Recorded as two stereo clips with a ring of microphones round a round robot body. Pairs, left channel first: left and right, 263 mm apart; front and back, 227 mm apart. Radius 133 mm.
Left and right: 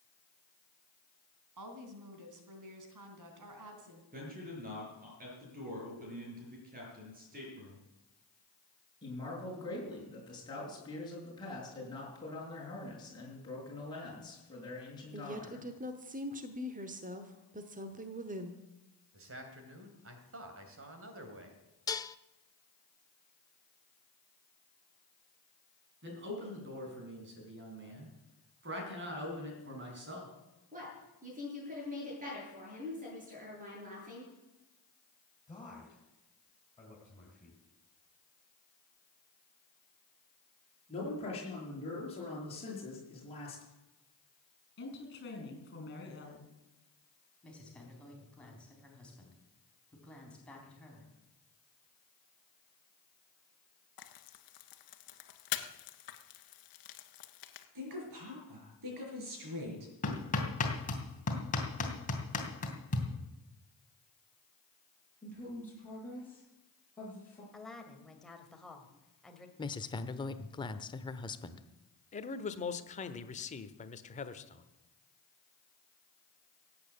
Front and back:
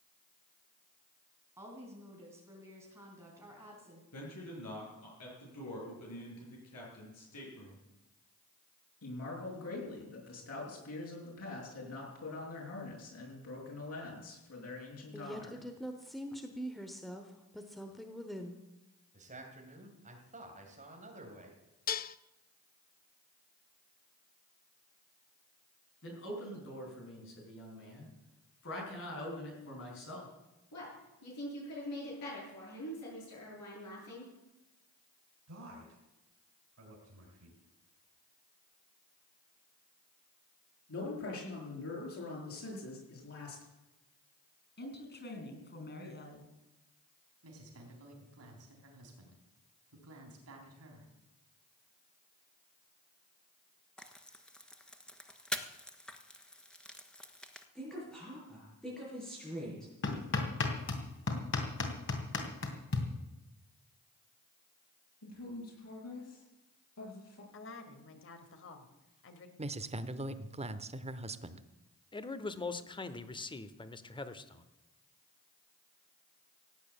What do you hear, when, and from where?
1.6 s a woman speaking: 100° right, 3 m
4.1 s a man speaking: 30° right, 6.5 m
9.0 s a man speaking: 15° left, 6.5 m
15.1 s a woman speaking: 90° right, 1.1 m
19.1 s a man speaking: 120° right, 3 m
21.9 s dishes clattering: 20° left, 0.5 m
26.0 s a man speaking: 45° right, 5 m
30.7 s a woman speaking: 30° right, 8.5 m
35.5 s a man speaking: 165° left, 3.5 m
40.9 s a man speaking: 20° left, 6.5 m
44.8 s a woman speaking: 40° left, 5 m
47.4 s a woman speaking: 175° left, 4 m
54.0 s frying: 85° left, 1.5 m
57.8 s a woman speaking: 85° right, 6 m
60.0 s hammering: 30° left, 2.5 m
65.2 s a woman speaking: 5° left, 9 m
67.5 s a woman speaking: straight ahead, 2 m
69.6 s a woman speaking: 145° left, 0.9 m
72.1 s a man speaking: 50° left, 1.1 m